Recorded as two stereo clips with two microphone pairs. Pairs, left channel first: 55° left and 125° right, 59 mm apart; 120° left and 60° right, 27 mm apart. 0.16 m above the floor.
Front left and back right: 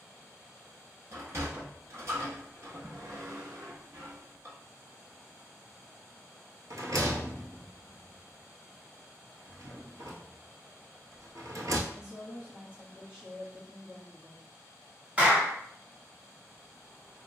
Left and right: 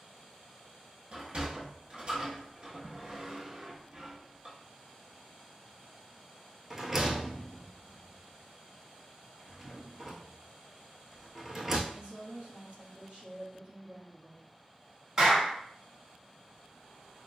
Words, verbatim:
It's almost nice and good share everything done.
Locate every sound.
1.1 s a sliding door: 100° right, 1.0 m
6.7 s a rattle: 135° right, 0.7 m
11.9 s a woman speaking: 55° right, 1.4 m
15.2 s a clap: 90° right, 1.3 m